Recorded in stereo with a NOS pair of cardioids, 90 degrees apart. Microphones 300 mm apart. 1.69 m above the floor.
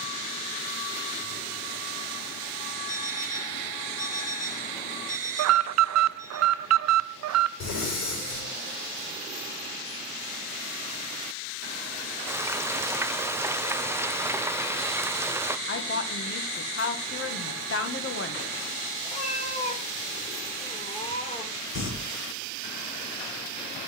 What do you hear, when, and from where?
2.9 s an alarm clock: 45° left, 4 m
5.4 s an alarm: 60° right, 0.7 m
7.6 s breathing: 60° left, 5.5 m
12.3 s frying: 10° right, 0.7 m
15.7 s a woman speaking: 45° left, 1.8 m
19.0 s a cat meowing: 20° left, 3 m
21.8 s crumpling: 60° left, 2.5 m